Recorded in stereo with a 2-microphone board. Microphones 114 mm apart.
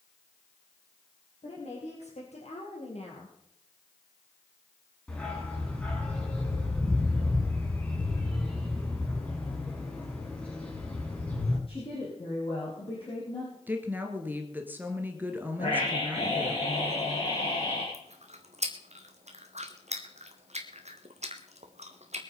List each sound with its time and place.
1.4 s a woman speaking: 75° left (ahead or behind), 5.5 m; by 3.4 s 60° left (ahead or behind), 3.5 m
5.1 s a dog barking: 10° left (ahead or behind), 7 m
11.7 s a woman speaking: 55° left (ahead or behind), 6 m
13.7 s a woman speaking: 15° right (ahead or behind), 2 m
15.6 s a scream: 65° left (ahead or behind), 4.5 m
17.9 s chewing: 75° right (ahead or behind), 1.9 m